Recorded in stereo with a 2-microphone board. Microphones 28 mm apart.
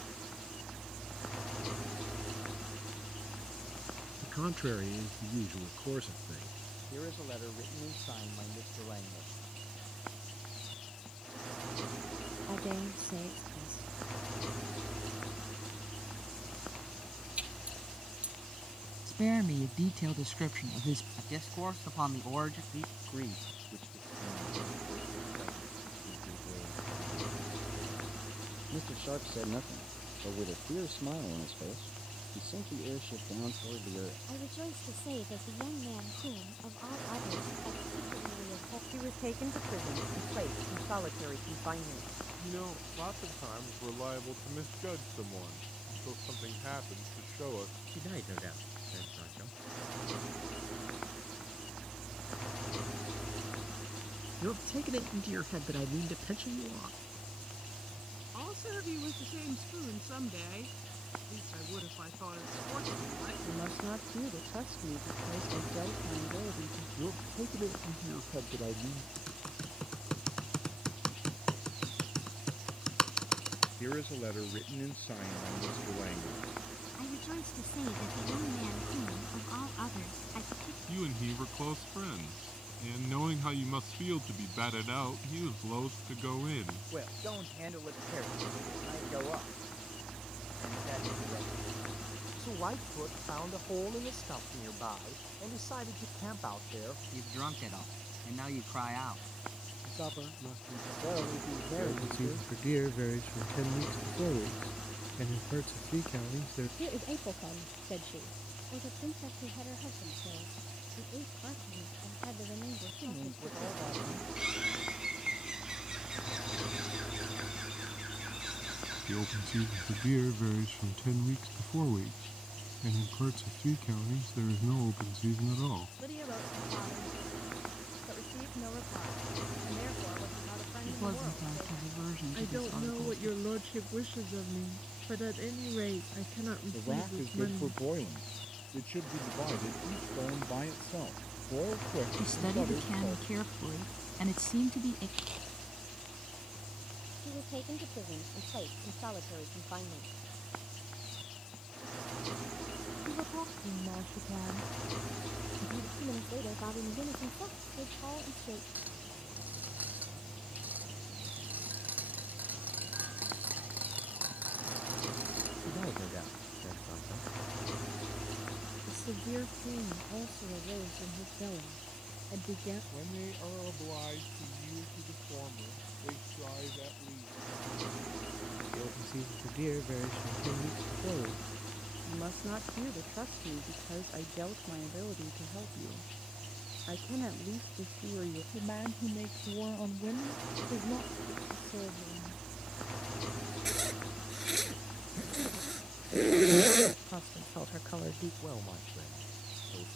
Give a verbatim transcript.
The contrary is the usual course of things. Here is a letter written and signed by Mister Langley. I dare say it, please. Spare me a detailed description of his a discourse upon the origin of Greece, which Mister Sharp said nothing, but with a fierce smile on his face, he sent the airship down toward the earth. I rejoice to say that the young man whom, of all others, I particularly have... He was taken to prison and placed in solitary confinement. You know, lots of times we're liable to misjudge someone until something happens to show us. She died, no doubt, said Sancho. You have taken it into your head that I mean to pension you off. I'll serve you with the same spoon someday. At least I would if I thought it sportsmanlike. You must not fear to trust me because I doubt my ability to... You have taken it into your head that I mean... Here is a letter written and signed by Mister Langley. I rejoice to say that the young man whom, of all others, I particularly... You and he were close friends. And knowing how you must feel to be batted out, he was loath to go in. Well, don't handle it carefully. It might go up. And that is the right. So Whitefoot found a hole in the stump nearby and decided to camp out there. You've drunk it all, and now you cry out. The supper must necessarily be very good. The season for deer varies from ten weeks to four weeks, and in parts of three counties there... Here is April come, said she. Was a princess who had her husband killed. She ate heartily and had the remainder salted with all that. The open season for deer varies from ten weeks to four weeks, and in parts of three counties there is no open season at all. Lydia wrote to her father, but received no reply, and therefore was without a friend in the world. I don't know what your lordship wishes of me, but at any rate I cannot receive this money. The rack is good for broiling. It should be divided, each bone by itself. Boil quick. She studied the can carefully, and it seemed to be... A he was taken to prison and placed in solitary confinement. He was talking in Marshall. A few minutes later, Bobby McGinnis himself stood tall and straight. He died, no doubt, said Sancho. Severe pain also arose in his belly, and began... When they are obliged to yield to the former, they strive at least. The open season for deer varies from ten weeks to four weeks. You must not fear to trust me because I doubt my ability to help you. I can at least assure you the man who makes war on women is not fit to serve him. Constance felt her color deep. Well, my friend, so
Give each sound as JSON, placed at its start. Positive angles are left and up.
{"t": 4.2, "sound": "a man speaking", "side_deg": -25}
{"t": 6.9, "sound": "a man speaking", "side_deg": 80}
{"t": 12.5, "sound": "a woman speaking", "side_deg": -45}
{"t": 17.4, "sound": "a splash", "side_deg": -50}
{"t": 19.1, "sound": "a woman speaking", "side_deg": -20}
{"t": 21.2, "sound": "a man speaking", "side_deg": 0}
{"t": 22.7, "sound": "a man speaking", "side_deg": 20}
{"t": 28.7, "sound": "a man speaking", "side_deg": -40}
{"t": 34.3, "sound": "a woman speaking", "side_deg": 20}
{"t": 38.9, "sound": "a woman speaking", "side_deg": -35}
{"t": 42.4, "sound": "a man speaking", "side_deg": -20}
{"t": 47.9, "sound": "a man speaking", "side_deg": -55}
{"t": 54.4, "sound": "a man speaking", "side_deg": -45}
{"t": 58.3, "sound": "a woman speaking", "side_deg": -45}
{"t": 63.4, "sound": "a woman speaking", "side_deg": -45}
{"t": 67.0, "sound": "a man speaking", "side_deg": -80}
{"t": 69.2, "sound": "typing on a keyboard", "side_deg": 25}
{"t": 73.8, "sound": "a man speaking", "side_deg": 65}
{"t": 77.0, "sound": "a woman speaking", "side_deg": 40}
{"t": 80.9, "sound": "a man speaking", "side_deg": -30}
{"t": 86.9, "sound": "a man speaking", "side_deg": -45}
{"t": 92.4, "sound": "a man speaking", "side_deg": 15}
{"t": 97.1, "sound": "a man speaking", "side_deg": -25}
{"t": 99.8, "sound": "a man speaking", "side_deg": 15}
{"t": 101.8, "sound": "a man speaking", "side_deg": 65}
{"t": 106.8, "sound": "a woman speaking", "side_deg": 45}
{"t": 108.7, "sound": "a woman speaking", "side_deg": 10}
{"t": 112.9, "sound": "a man speaking", "side_deg": -50}
{"t": 114.4, "sound": "a bird", "side_deg": -25}
{"t": 119.1, "sound": "a man speaking", "side_deg": 15}
{"t": 126.0, "sound": "a woman speaking", "side_deg": 50}
{"t": 130.8, "sound": "a woman speaking", "side_deg": 0}
{"t": 132.3, "sound": "a woman speaking", "side_deg": -25}
{"t": 136.7, "sound": "a man speaking", "side_deg": 60}
{"t": 142.2, "sound": "a woman speaking", "side_deg": 30}
{"t": 145.2, "sound": "tearing paper", "side_deg": -30}
{"t": 147.2, "sound": "a woman speaking", "side_deg": 35}
{"t": 153.0, "sound": "a woman speaking", "side_deg": -70}
{"t": 156.0, "sound": "a woman speaking", "side_deg": 60}
{"t": 158.8, "sound": "a clink", "side_deg": -80}
{"t": 165.6, "sound": "a man speaking", "side_deg": 80}
{"t": 168.9, "sound": "a woman speaking", "side_deg": -10}
{"t": 172.9, "sound": "a man speaking", "side_deg": 60}
{"t": 178.7, "sound": "a man speaking", "side_deg": -25}
{"t": 182.1, "sound": "a woman speaking", "side_deg": -75}
{"t": 188.5, "sound": "a woman speaking", "side_deg": 55}
{"t": 193.7, "sound": "a zipper", "side_deg": -5}
{"t": 197.1, "sound": "a woman speaking", "side_deg": 65}
{"t": 198.4, "sound": "a man speaking", "side_deg": 55}